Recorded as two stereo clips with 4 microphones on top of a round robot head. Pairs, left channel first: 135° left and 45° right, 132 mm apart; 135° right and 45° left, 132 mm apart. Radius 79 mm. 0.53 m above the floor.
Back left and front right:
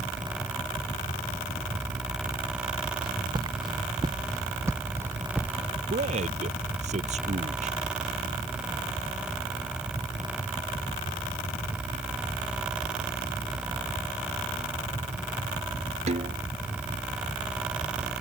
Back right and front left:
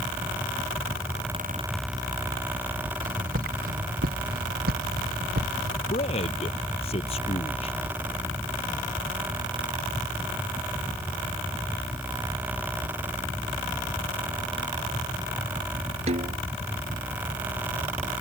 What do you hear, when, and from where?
3.0 s footsteps: 15° left; by 5.8 s 40° left
5.9 s a man speaking: 85° right
16.1 s a snare drum: straight ahead